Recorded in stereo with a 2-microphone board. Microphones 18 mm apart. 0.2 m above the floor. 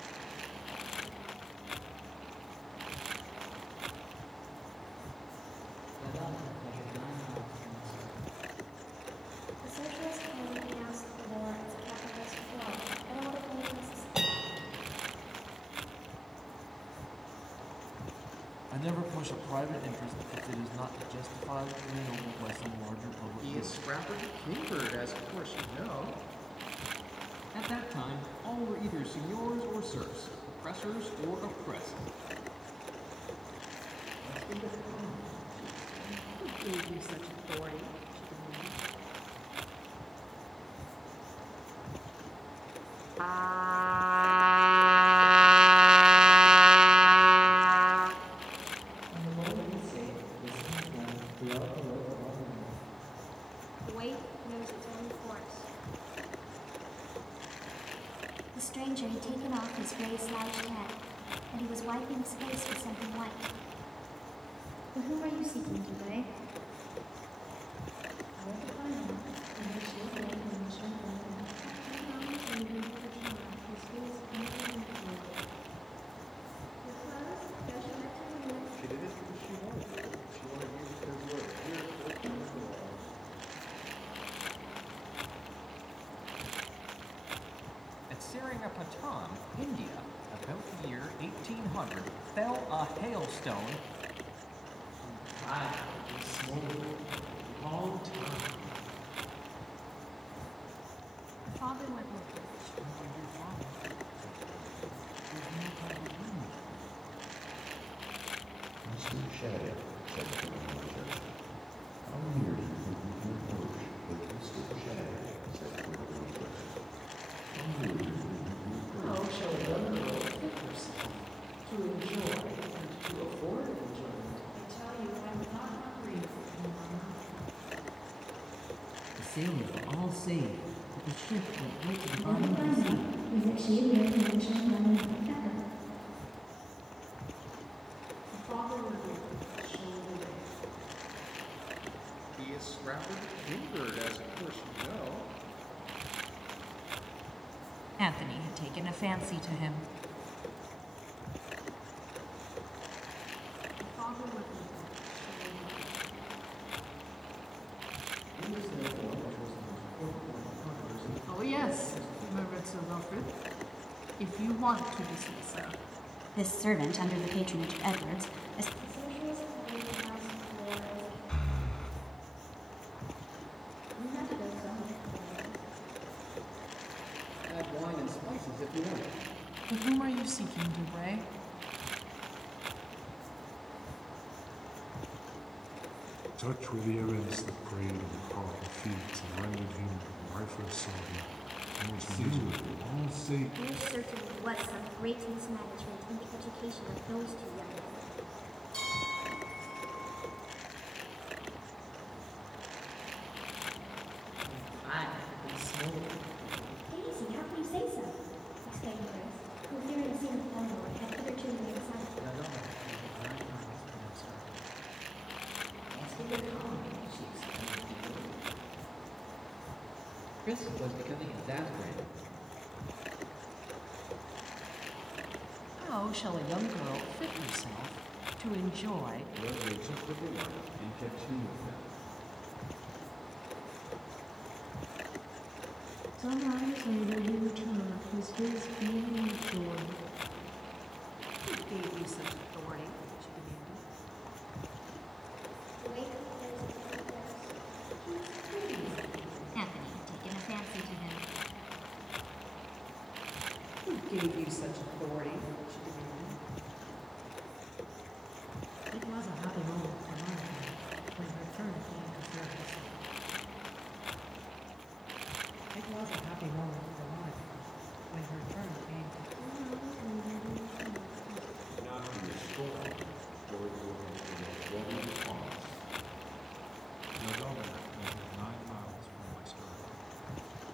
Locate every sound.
6.0 s a man speaking: 45° left (ahead or behind), 6 m
9.6 s a woman speaking: 20° right (ahead or behind), 5 m
14.1 s a bell: 25° right (ahead or behind), 4 m
18.7 s a man speaking: 5° right (ahead or behind), 1.3 m
23.4 s a man speaking: 40° left (ahead or behind), 2 m
27.5 s a man speaking: 30° left (ahead or behind), 1.2 m
34.2 s a man speaking: centre (ahead or behind), 4.5 m
36.4 s a woman speaking: 55° right (ahead or behind), 2.5 m
43.2 s a trumpet: 40° right (ahead or behind), 0.7 m
49.1 s a man speaking: 35° left (ahead or behind), 6 m
53.9 s a woman speaking: 55° left (ahead or behind), 1.8 m
58.5 s a woman speaking: 30° left (ahead or behind), 1.9 m
64.9 s a woman speaking: 75° right (ahead or behind), 4 m
68.3 s a woman speaking: 35° left (ahead or behind), 7 m
71.8 s a woman speaking: 10° left (ahead or behind), 2.5 m
76.8 s a woman speaking: 65° left (ahead or behind), 3 m
78.8 s a man speaking: 55° left (ahead or behind), 3 m
82.2 s a snare drum: 50° left (ahead or behind), 5 m
88.1 s a man speaking: 15° left (ahead or behind), 1.0 m
95.0 s a woman speaking: 25° right (ahead or behind), 6.5 m
101.5 s a woman speaking: 30° right (ahead or behind), 1.1 m
102.8 s a man speaking: 30° right (ahead or behind), 1.6 m
108.8 s a man speaking: 55° right (ahead or behind), 4.5 m
114.3 s a man speaking: 40° right (ahead or behind), 6 m
118.9 s a woman speaking: 40° left (ahead or behind), 6.5 m
124.5 s a woman speaking: 45° left (ahead or behind), 5.5 m
129.2 s a man speaking: 35° left (ahead or behind), 1.4 m
132.2 s a woman speaking: 65° left (ahead or behind), 5 m
138.3 s a woman speaking: 70° left (ahead or behind), 5.5 m
142.4 s a man speaking: 40° left (ahead or behind), 2.5 m
148.0 s a woman speaking: 30° right (ahead or behind), 1.2 m
153.8 s a woman speaking: 50° left (ahead or behind), 2.5 m
158.4 s a man speaking: 75° left (ahead or behind), 7.5 m
161.3 s a woman speaking: 45° left (ahead or behind), 1.7 m
166.4 s a woman speaking: 40° left (ahead or behind), 1.2 m
168.8 s a woman speaking: 70° left (ahead or behind), 7 m
171.3 s breathing: 40° left (ahead or behind), 0.9 m
174.0 s a woman speaking: 25° left (ahead or behind), 3 m
177.5 s a man speaking: 30° right (ahead or behind), 4 m
179.7 s a woman speaking: 25° right (ahead or behind), 1.1 m
186.4 s a man speaking: 45° left (ahead or behind), 1.4 m
192.0 s a man speaking: 10° right (ahead or behind), 1.7 m
193.6 s a woman speaking: 45° right (ahead or behind), 3 m
198.7 s a bell: 60° left (ahead or behind), 9.5 m
204.5 s a woman speaking: 10° right (ahead or behind), 3.5 m
206.9 s a woman speaking: 75° left (ahead or behind), 5.5 m
212.2 s a man speaking: 15° right (ahead or behind), 3 m
215.9 s a man speaking: 60° left (ahead or behind), 7 m
220.5 s a man speaking: 70° right (ahead or behind), 3.5 m
225.8 s a woman speaking: 20° left (ahead or behind), 1.2 m
229.3 s a man speaking: 55° right (ahead or behind), 3 m
236.2 s a woman speaking: 30° right (ahead or behind), 1.3 m
241.5 s a woman speaking: 15° right (ahead or behind), 2.5 m
245.8 s a woman speaking: 30° left (ahead or behind), 4.5 m
248.0 s a woman speaking: 30° left (ahead or behind), 8 m
249.6 s a woman speaking: 45° left (ahead or behind), 1.5 m
253.9 s a woman speaking: centre (ahead or behind), 4 m
258.9 s a man speaking: 20° left (ahead or behind), 2 m
265.7 s a man speaking: 40° left (ahead or behind), 3 m
269.3 s a woman speaking: 50° left (ahead or behind), 2.5 m
271.6 s a man speaking: 20° right (ahead or behind), 5.5 m
277.2 s a man speaking: 20° right (ahead or behind), 1.7 m